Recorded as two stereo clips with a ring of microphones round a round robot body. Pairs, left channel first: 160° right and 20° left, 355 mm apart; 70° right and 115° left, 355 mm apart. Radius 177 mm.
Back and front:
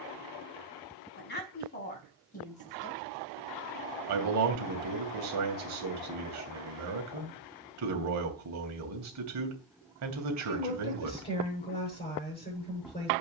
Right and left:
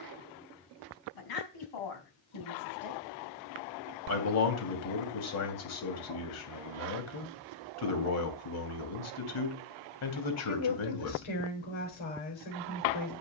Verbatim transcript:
but not before, he insisted. I belong to the Political Science Association of America, to the Royal Colonial Institute, and to the Church of England. He looked at the staring glass eyes and complete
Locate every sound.
1.1 s a woman speaking: 95° right, 4.5 m; by 3.0 s 85° right, 4 m
4.1 s a man speaking: 20° right, 3 m
10.4 s a woman speaking: 85° right, 7.5 m